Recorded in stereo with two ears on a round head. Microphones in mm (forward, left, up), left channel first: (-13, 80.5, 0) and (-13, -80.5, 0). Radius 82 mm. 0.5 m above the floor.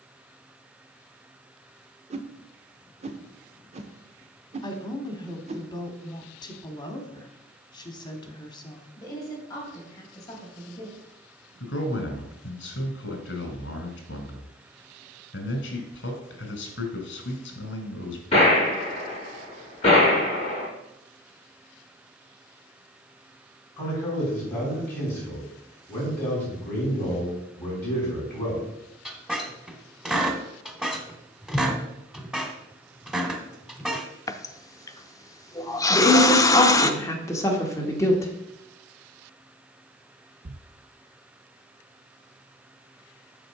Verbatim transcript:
I only hope the boat won't tip over, she said to herself. The innocent often have to suffer for the good. The girl went out and soon collected a large bundle, and then she plucked at a sprig of sweet-smelling rosebuds. Hanukkah, with his band of kinsfolk, went down to the green knoll where Deirdre dwelt. The innocent often have to suffer for the guilty.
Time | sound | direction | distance
2.1 | a whoosh | 35° right (ahead or behind) | 0.8 m
4.6 | a woman speaking | 25° left (ahead or behind) | 1.2 m
9.0 | a woman speaking | 20° left (ahead or behind) | 3 m
11.6 | a man speaking | 70° left (ahead or behind) | 2.5 m
18.3 | a gunshot | 35° left (ahead or behind) | 5 m
23.8 | a man speaking | 20° left (ahead or behind) | 4 m
29.1 | a squeak | 5° right (ahead or behind) | 1.0 m
34.3 | a running tap | 20° left (ahead or behind) | 0.6 m
35.9 | a woman speaking | 15° left (ahead or behind) | 1.4 m
40.5 | a thud | 50° right (ahead or behind) | 0.7 m